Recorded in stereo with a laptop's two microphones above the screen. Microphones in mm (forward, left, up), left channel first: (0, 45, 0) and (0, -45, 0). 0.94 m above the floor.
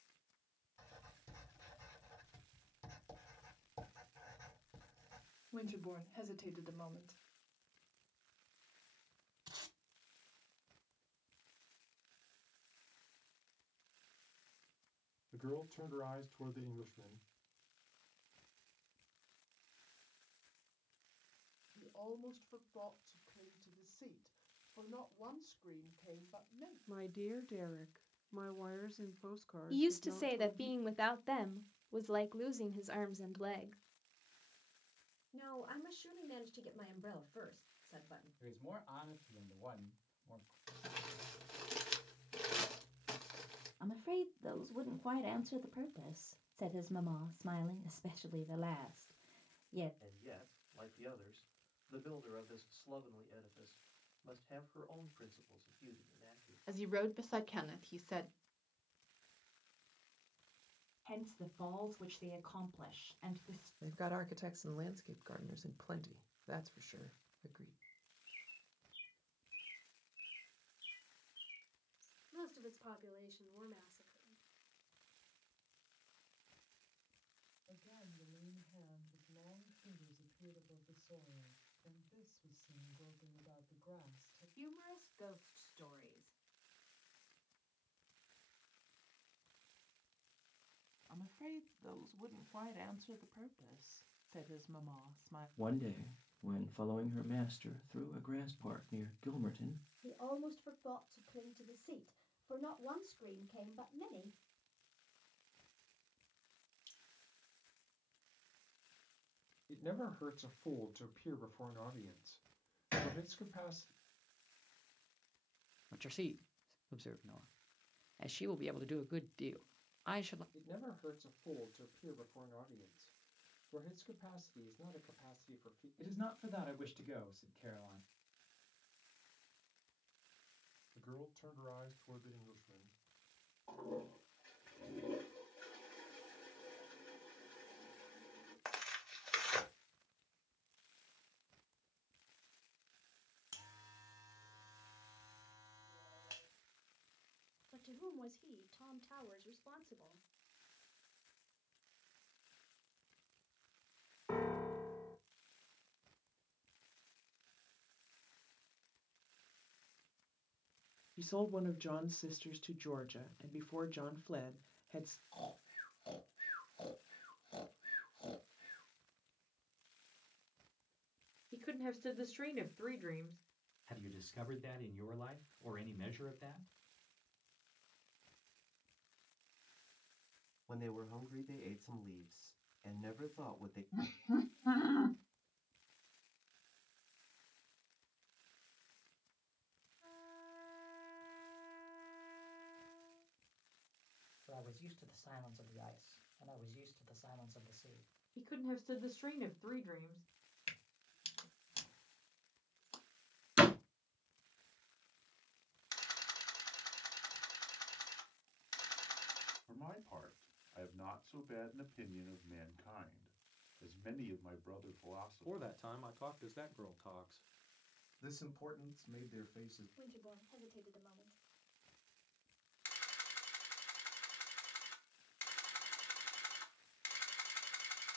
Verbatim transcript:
Winterbourne hesitated a moment. The girl turned her eyes toward the Englishman. He almost forgot to come to the seat, for not one scream came but many. My dear Derek, my wires and postcards. He used to say that being without them was like losing his arms and legs. No, I must surely manage to get my umbrella first, said Button. There is more honesty in the one, more... I'm afraid those wouldn't quite answer the purpose, said his mamma, smiling, especially the last. Yet... And yet, like the others, the builder of this slovenly edifice must have her own principles of beauty and accuracy. As he rode beside Kenneth, he said, hence the falls which they accomplish, and this... They've got architects and landscape gardeners in plenty, that's for sure. Agreed. Most of its population were massacred. Again the lean hand with long fingers appeared above the soil, and this was seen groping about the grass. To humorous ghost stories. I'm afraid those wouldn't quite answer the purpose, said his mamma, smiling. One day, when following her master through a grass park near Gilmerton, he almost forgot to cling to the seat, for not one scream came but many. It never hurts a fool to appear before an audience. From its capacity... Watch your seat, observed Noah, as she will be able to do a good deal. I should like... It never hurts a fool to appear before an audience, for its capacity is not a capacity for... Fe it is not for that I wish to go, said Caroline. The girl turned her eyes toward the Englishman. But to whom was he, Tom Towers, responsible? He sold one of John's sisters to Georgia, and before John fled, had... He couldn't have stood the strain of three dreams. Have you discovered that in your life, or any measure of that? When they were hungry, they ate some leaves, and never thought what they... For I was used to the silence of the ice, and I was used to the silence of the sea. He couldn't have stood the strain of three dreams. For my part, I have not so bad an opinion of mankind as many of my brother philosophers. For that time I talked as that girl talks. This importance made their faces... Winterbourne hesitated a moment.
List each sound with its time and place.
0.8 s writing: 30° left (ahead or behind), 3 m
5.5 s a woman speaking: 25° left (ahead or behind), 1.5 m
9.5 s tape being pulled: 45° right (ahead or behind), 0.8 m
15.3 s a man speaking: 5° left (ahead or behind), 1.8 m
21.8 s a woman speaking: 40° left (ahead or behind), 1.7 m
26.9 s a woman speaking: 5° left (ahead or behind), 0.6 m
29.7 s a woman speaking: centre (ahead or behind), 0.7 m
35.3 s a woman speaking: 40° left (ahead or behind), 1.0 m
38.4 s a man speaking: 20° left (ahead or behind), 4 m
40.7 s crumpling: 5° left (ahead or behind), 1.8 m
43.8 s a woman speaking: 25° right (ahead or behind), 0.5 m
50.0 s a man speaking: 15° left (ahead or behind), 2.5 m
56.7 s a woman speaking: 5° right (ahead or behind), 1.0 m
61.0 s a woman speaking: 5° left (ahead or behind), 2.5 m
63.8 s a woman speaking: 35° right (ahead or behind), 0.6 m
67.8 s a bird: 35° left (ahead or behind), 0.5 m
72.3 s a woman speaking: 30° right (ahead or behind), 1.0 m
77.7 s a woman speaking: 25° left (ahead or behind), 4 m
84.6 s a woman speaking: 20° left (ahead or behind), 2.5 m
91.1 s a woman speaking: 20° right (ahead or behind), 1.0 m
95.6 s a man speaking: 20° left (ahead or behind), 0.7 m
100.0 s a woman speaking: 45° left (ahead or behind), 1.7 m
106.9 s dripping: 25° left (ahead or behind), 1.8 m
109.7 s a man speaking: 25° left (ahead or behind), 0.9 m
112.9 s a gunshot: 20° left (ahead or behind), 2 m
115.9 s a man speaking: centre (ahead or behind), 0.6 m
120.5 s a man speaking: 40° left (ahead or behind), 0.9 m
126.0 s a man speaking: 5° left (ahead or behind), 1.1 m
130.9 s a man speaking: 45° left (ahead or behind), 1.7 m
133.7 s a toilet flushing: 20° left (ahead or behind), 3.5 m
138.7 s tearing paper: 5° left (ahead or behind), 1.2 m
143.5 s a buzzer: 35° right (ahead or behind), 0.8 m
147.7 s a woman speaking: 10° left (ahead or behind), 1.3 m
154.3 s a piano: 25° left (ahead or behind), 0.5 m
161.2 s a woman speaking: 15° left (ahead or behind), 0.9 m
165.3 s snoring: 60° left (ahead or behind), 1.1 m
171.5 s a woman speaking: centre (ahead or behind), 2.5 m
173.9 s a man speaking: 10° left (ahead or behind), 3 m
180.7 s a man speaking: 20° left (ahead or behind), 4 m
183.9 s laughter: 35° left (ahead or behind), 0.8 m
190.0 s a trumpet: 10° left (ahead or behind), 4 m
194.5 s a man speaking: 25° left (ahead or behind), 1.3 m
198.4 s a woman speaking: 40° left (ahead or behind), 1.1 m
200.7 s a crack: 80° left, 1.1 m
203.6 s a door slam: 10° right (ahead or behind), 1.4 m
205.9 s a camera shutter: 40° left (ahead or behind), 0.9 m
209.7 s a man speaking: 10° left (ahead or behind), 2.5 m
215.4 s a man speaking: centre (ahead or behind), 0.6 m
218.2 s a man speaking: 40° left (ahead or behind), 1.3 m
220.0 s a woman speaking: 25° left (ahead or behind), 2.5 m
222.8 s a camera shutter: 25° left (ahead or behind), 1.3 m